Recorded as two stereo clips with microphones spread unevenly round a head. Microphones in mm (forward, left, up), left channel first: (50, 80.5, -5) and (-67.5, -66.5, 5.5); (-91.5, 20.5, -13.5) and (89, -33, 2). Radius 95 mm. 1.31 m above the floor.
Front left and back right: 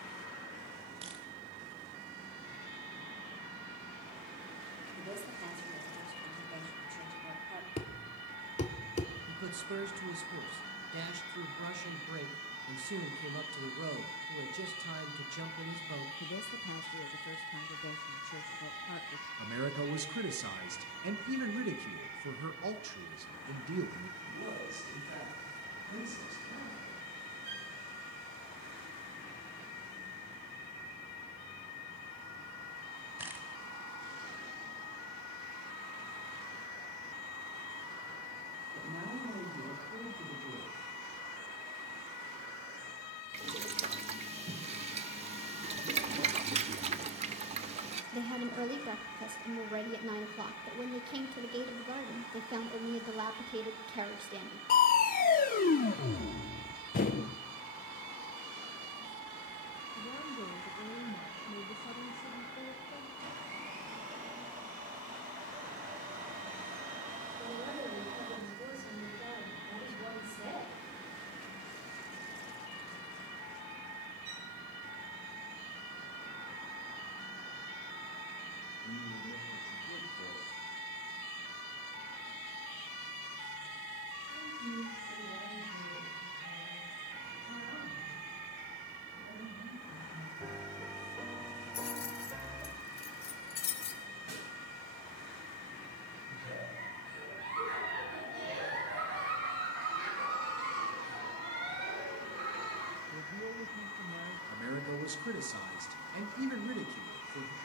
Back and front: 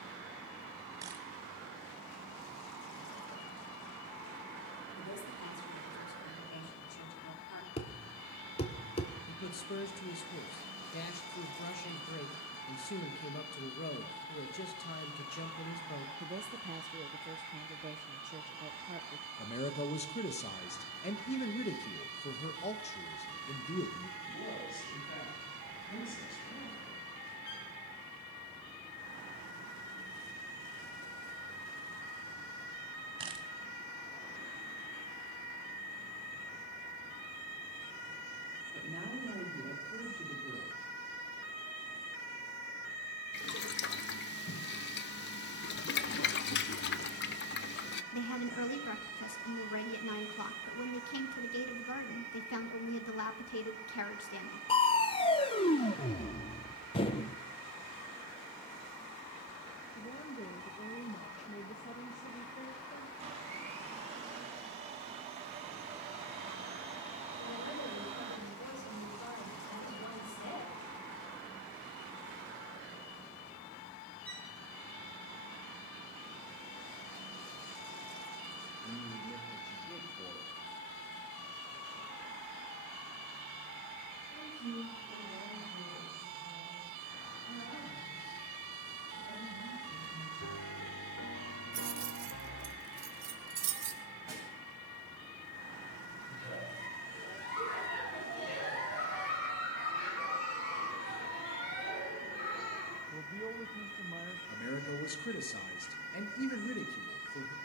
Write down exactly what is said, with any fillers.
He put spurs to his horse, dashed through brush and brake, and soon came up to the rogue, who had just time to jump in his boat. He blessed the pastor of the First Congregational Church of Oak Park. America was criticized and even ridiculed for her altruism in dealing was, in fact, Princess Diana. But now an idea occurred to the boy. They had an early breakfast and were ready at nine o'clock, but when they came to the gate of the garden, they found only a dilapidated carriage standing. The warm days of early March made the southern city full of fun. The weather was better than this when we were down in twenty-one said. America was criticized and even ridiculed for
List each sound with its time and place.
1.0 s a camera shutter: 80° right, 1.6 m
5.0 s a woman speaking: 170° left, 3 m
7.8 s a thud: 105° left, 1.3 m
9.3 s a man speaking: 155° right, 1.5 m
16.2 s a woman speaking: 35° left, 0.8 m
19.4 s a man speaking: 140° right, 1.0 m
24.2 s a woman speaking: 155° right, 7 m
27.4 s a violin: 160° right, 7 m
33.2 s a camera shutter: 55° right, 1.5 m
38.7 s a woman speaking: 80° right, 3.5 m
43.3 s boiling: 175° right, 0.7 m
48.1 s a woman speaking: 165° left, 1.6 m
54.7 s crushing: 100° left, 0.6 m
60.0 s a woman speaking: 110° left, 1.4 m
63.2 s a blender: 75° right, 3.5 m
67.4 s a woman speaking: 170° left, 5.5 m
74.2 s a violin: 110° right, 8 m
78.8 s a man speaking: 85° left, 2.5 m
84.3 s a woman speaking: 155° right, 7 m
90.4 s a piano: 150° left, 1.4 m
91.7 s keys jangling: 10° right, 1.5 m
94.3 s a snare drum: 90° right, 9 m
96.3 s a giggle: 155° right, 10 m
103.1 s a man speaking: 90° right, 1.1 m
104.5 s a man speaking: 155° right, 1.6 m